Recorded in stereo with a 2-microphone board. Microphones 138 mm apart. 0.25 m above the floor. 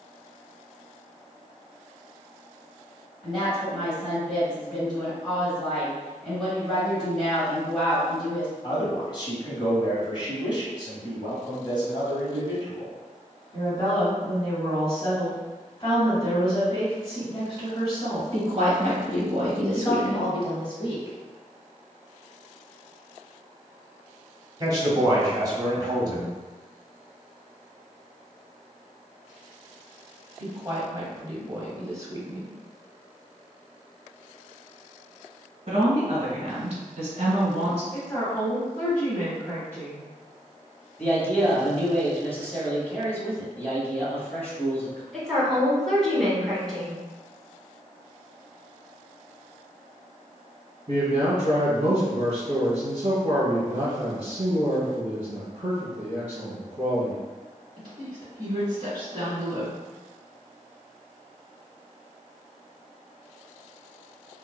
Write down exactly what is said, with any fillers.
And that's what my son Vips has been doing all his life. And what he'd rather do now than go out and do his. Otherwise, she can go wherever she wishes and be welcomed as another individual. Arabella, when they were all settled, found that there was a vacant seat next to herself. Be quiet, my pretty boy. Be this weekend. I'll be done this week. Catch the boy, Casper, and hold him. Be quiet, my pretty boy. Be discreet. But on the other hand, as Emma wants... It's our old clergyman, Craig. The idea of a new age necessarily carries with it the idea of fresh rules of... It's our old clergyman, Craig. We have now tried most of our stores, and so far we have not found a single article that is not perfectly excellent in quality. At least he heard steps down below.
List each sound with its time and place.
3.2 s a woman speaking: 5° left (ahead or behind), 1.5 m
8.6 s a man speaking: 35° left (ahead or behind), 1.5 m
13.5 s a woman speaking: 30° left (ahead or behind), 1.4 m
18.3 s a woman speaking: 45° right (ahead or behind), 1.9 m
19.8 s a woman speaking: 35° left (ahead or behind), 1.3 m
24.6 s a man speaking: 25° right (ahead or behind), 1.3 m
30.4 s a woman speaking: 25° right (ahead or behind), 1.0 m
35.7 s a woman speaking: 45° right (ahead or behind), 1.6 m
37.9 s a woman speaking: 15° left (ahead or behind), 1.3 m
41.0 s a man speaking: 10° left (ahead or behind), 1.3 m
45.1 s a woman speaking: 5° left (ahead or behind), 1.9 m
50.9 s a man speaking: 45° right (ahead or behind), 1.5 m
57.8 s a woman speaking: 30° right (ahead or behind), 1.9 m